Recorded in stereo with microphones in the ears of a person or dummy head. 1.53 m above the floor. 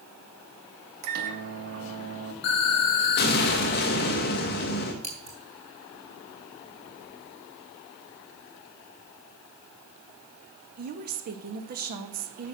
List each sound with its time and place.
1.0 s a microwave: 45° right (ahead or behind), 0.9 m
2.4 s an explosion: 50° left (ahead or behind), 1.2 m
5.0 s scissors: 35° right (ahead or behind), 4 m
10.8 s a woman speaking: 50° right (ahead or behind), 1.4 m